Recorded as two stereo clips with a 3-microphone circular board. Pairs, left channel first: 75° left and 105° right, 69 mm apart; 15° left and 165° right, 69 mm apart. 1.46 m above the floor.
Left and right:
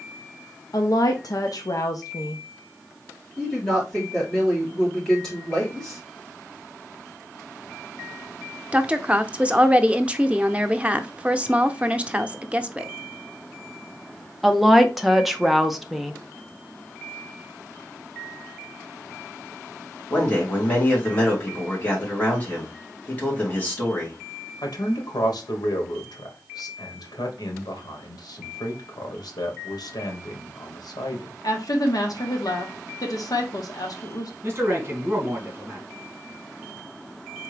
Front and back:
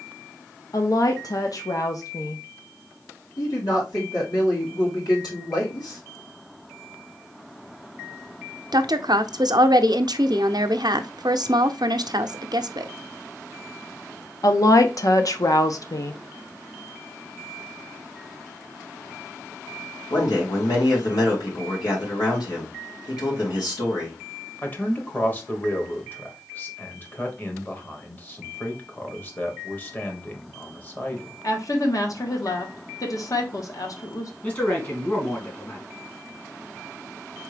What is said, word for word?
A light touch roused me. You do not think that Millie will begin to lace? Doctor Crofts was already entreating on their behalf for a small furnished house at Guestwick. A light touch roused me. One day, when many of the meadow people were gathered around him, he told them his story. I turned across the railroad tracks and cut in behind some freight cars that were standing on the siding. After the master had left, the disciples asked what was... Mister Rankin, you are more diplomatic.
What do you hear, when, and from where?
0.7 s a woman speaking: 45° left, 0.7 m
3.4 s a woman speaking: 5° right, 3.5 m
8.7 s a woman speaking: 175° right, 0.6 m
14.4 s a woman speaking: 20° right, 0.8 m
20.1 s a man speaking: 5° left, 2.5 m
24.6 s a man speaking: 80° left, 1.3 m
31.4 s a woman speaking: 50° left, 1.3 m
34.4 s a man speaking: 50° right, 2 m